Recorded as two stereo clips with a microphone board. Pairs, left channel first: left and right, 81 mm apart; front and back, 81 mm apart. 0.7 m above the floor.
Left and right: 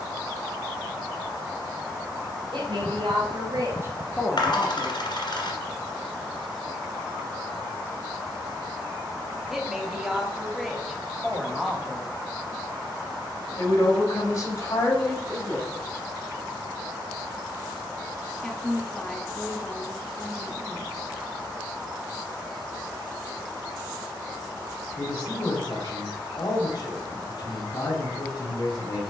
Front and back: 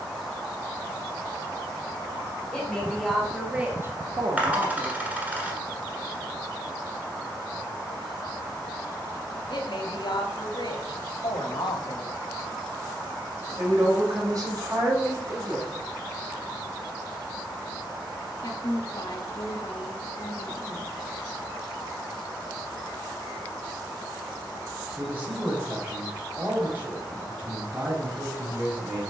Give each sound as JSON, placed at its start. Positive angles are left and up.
{"t": 2.5, "sound": "a woman speaking", "azimuth_deg": -80, "distance_m": 2.0}
{"t": 4.4, "sound": "a dropped coin", "azimuth_deg": 110, "distance_m": 1.5}
{"t": 9.5, "sound": "a woman speaking", "azimuth_deg": -5, "distance_m": 1.0}
{"t": 13.6, "sound": "a woman speaking", "azimuth_deg": 140, "distance_m": 2.5}
{"t": 18.4, "sound": "a woman speaking", "azimuth_deg": 5, "distance_m": 0.7}
{"t": 25.0, "sound": "a man speaking", "azimuth_deg": 110, "distance_m": 1.9}